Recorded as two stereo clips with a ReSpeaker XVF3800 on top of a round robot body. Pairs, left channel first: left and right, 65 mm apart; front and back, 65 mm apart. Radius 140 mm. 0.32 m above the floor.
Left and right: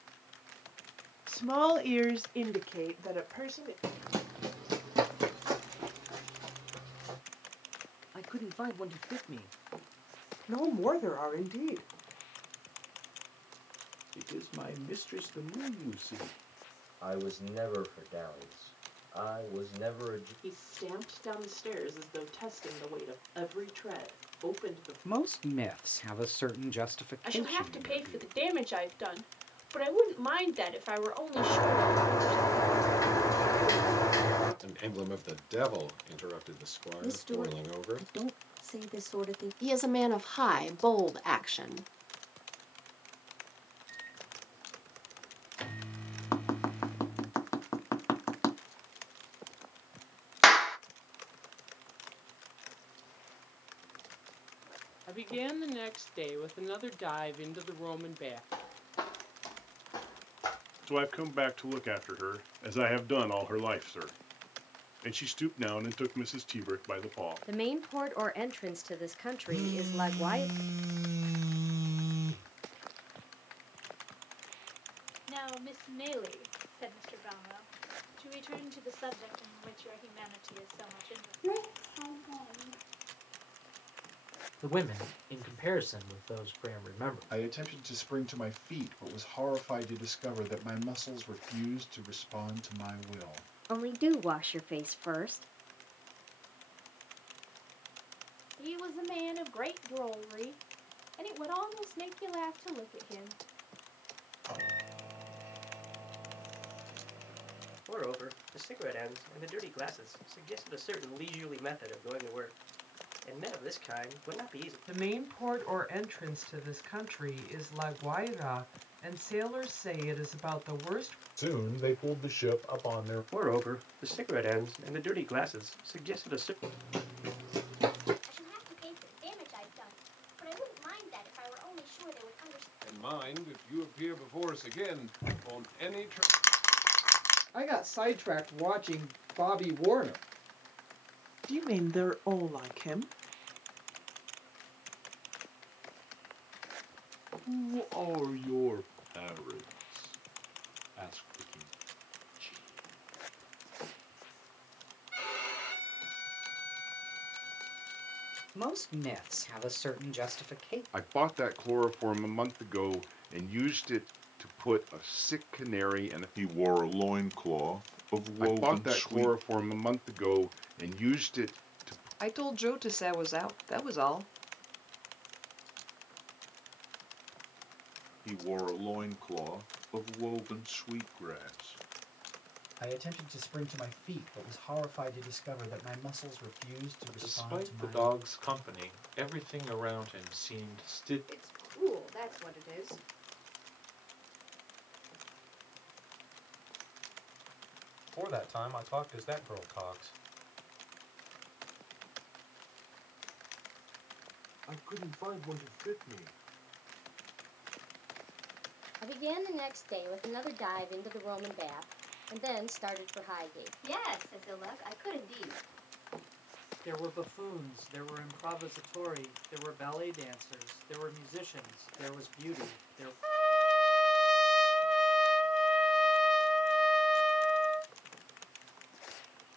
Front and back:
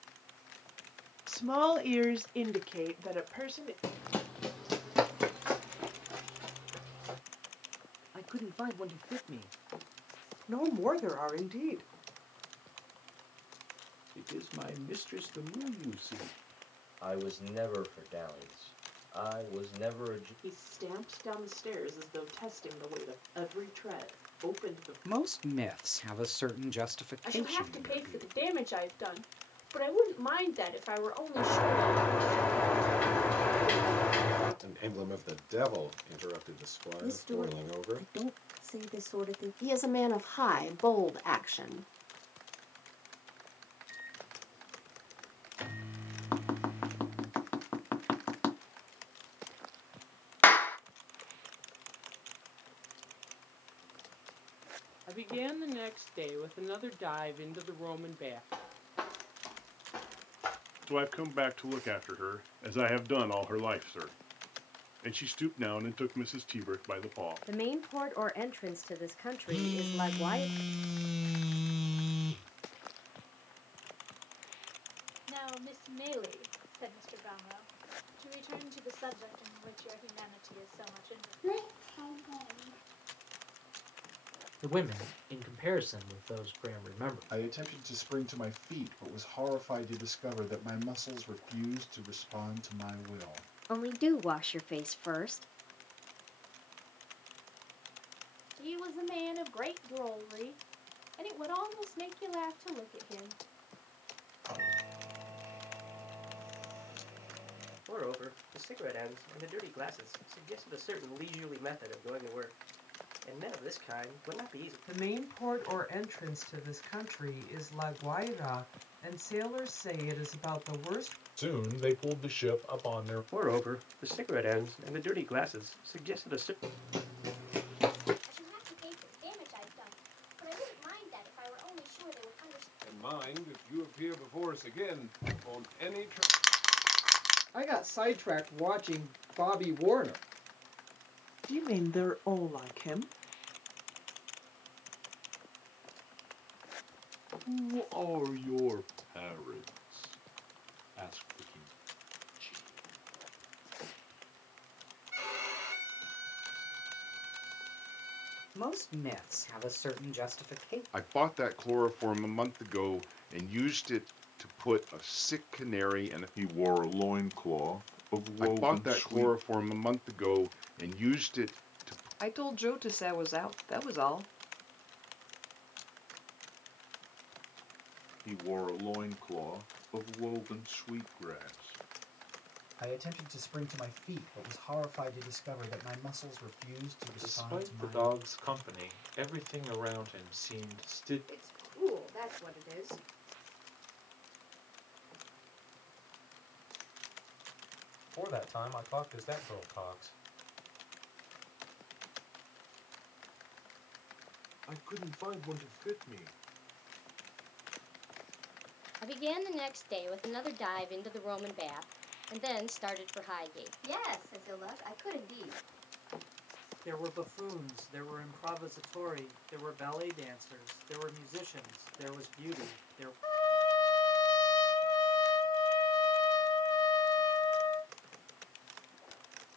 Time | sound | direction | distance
1.3 | a woman speaking | 105° left | 0.9 m
3.8 | running footsteps | 40° right | 0.5 m
8.1 | a man speaking | 150° left | 0.8 m
10.5 | a woman speaking | 110° left | 1.2 m
14.2 | a man speaking | 135° left | 1.3 m
17.0 | a man speaking | 110° right | 2.0 m
20.4 | a woman speaking | 175° left | 2 m
25.1 | a man speaking | 110° left | 0.9 m
27.2 | a woman speaking | 15° right | 1.7 m
31.4 | a sliding door | 70° left | 1.6 m
34.6 | a man speaking | 170° right | 1.4 m
37.0 | a woman speaking | 175° left | 1.0 m
39.6 | a woman speaking | 15° left | 1.1 m
43.9 | a microwave | 150° left | 0.7 m
46.3 | tapping | 55° left | 0.8 m
50.4 | a clap | 5° right | 1.0 m
55.1 | a woman speaking | 155° left | 1.0 m
58.5 | footsteps | 105° left | 0.5 m
60.9 | a man speaking | 160° right | 0.9 m
67.5 | a woman speaking | 10° right | 1.0 m
69.5 | a phone buzzing | 95° right | 0.8 m
75.3 | a woman speaking | 175° right | 1.9 m
81.4 | a child speaking | 60° left | 0.9 m
84.6 | a man speaking | 130° left | 1.8 m
87.3 | a man speaking | straight behind | 2 m
93.7 | a woman speaking | 55° right | 0.9 m
98.6 | a woman speaking | 50° left | 1.4 m
104.4 | a microwave | 140° right | 1.5 m
107.9 | a man speaking | straight behind | 1.7 m
114.9 | a woman speaking | 25° right | 2.0 m
121.4 | a man speaking | 75° left | 1.8 m
123.3 | a man speaking | 145° right | 1.2 m
126.6 | running footsteps | 155° left | 1.0 m
128.3 | a woman speaking | 165° left | 2.5 m
132.8 | a man speaking | 25° left | 1.8 m
135.2 | ticking | 95° left | 0.6 m
137.5 | a woman speaking | 140° right | 1.1 m
141.5 | a woman speaking | 30° right | 1.1 m
147.5 | a man speaking | 135° right | 0.9 m
152.4 | whispering | 45° right | 1.2 m
155.1 | a violin | 150° left | 2 m
158.6 | a man speaking | 10° left | 1.7 m
160.9 | a man speaking | 90° right | 1.0 m
166.4 | a man speaking | 10° left | 0.9 m
168.4 | a man speaking | 135° right | 0.9 m
172.2 | a woman speaking | 25° left | 1.1 m
178.2 | a man speaking | 10° left | 1.2 m
182.8 | a man speaking | 165° left | 2.5 m
187.1 | a man speaking | 160° right | 1.8 m
191.3 | a woman speaking | 170° right | 2.0 m
198.2 | a man speaking | 25° right | 1.8 m
204.7 | a man speaking | 85° right | 1.7 m
209.0 | a woman speaking | 85° right | 1.2 m
213.8 | a woman speaking | 155° left | 2.5 m
216.8 | a man speaking | 145° left | 1.5 m
223.2 | a trumpet | 5° right | 0.6 m